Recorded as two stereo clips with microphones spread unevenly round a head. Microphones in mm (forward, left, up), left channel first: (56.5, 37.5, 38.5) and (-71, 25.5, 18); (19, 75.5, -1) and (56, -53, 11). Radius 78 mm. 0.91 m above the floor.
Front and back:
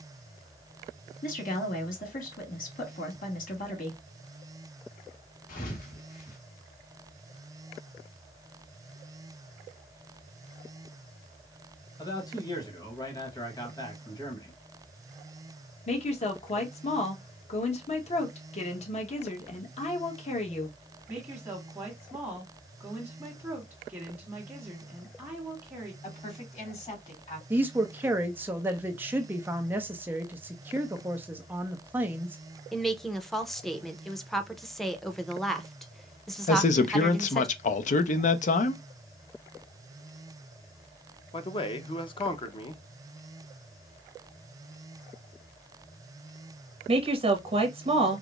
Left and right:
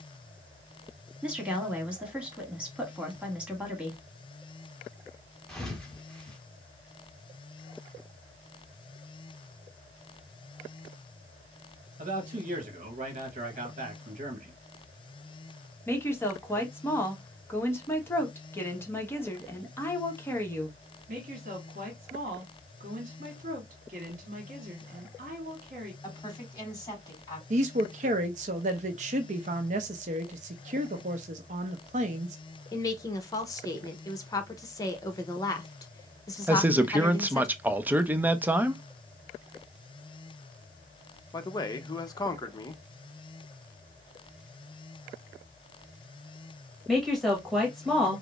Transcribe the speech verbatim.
Mister Galloway was the first witness put forth by Mister Butterby. About two years ago, right after I got back from Germany. Make yourself quite small, go into my throat, get into my gizzard, and I will carry you. Make yourself quite small, go into my throat, get into my gizzard, and I will carry a perfect antiseptic. These were carried so that if it should be found necessary to secure the horses on the plains. In making a false statement, it was proper to say over the left. This was Has his appearance much altered in that time? By the way, who has conquered me? Make yourself quite small,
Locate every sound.
1.2 s a woman speaking: 10° left, 1.8 m
5.5 s a thud: 20° left, 1.2 m
12.0 s a man speaking: 60° right, 1.1 m
15.9 s a woman speaking: 40° left, 1.1 m
21.1 s a woman speaking: 105° right, 1.7 m
26.0 s a woman speaking: 45° left, 3 m
27.5 s a woman speaking: 110° right, 0.6 m
32.7 s a woman speaking: 110° left, 0.8 m
36.5 s a man speaking: 5° left, 0.5 m
41.3 s a man speaking: 55° left, 0.8 m
46.9 s a woman speaking: 170° right, 1.1 m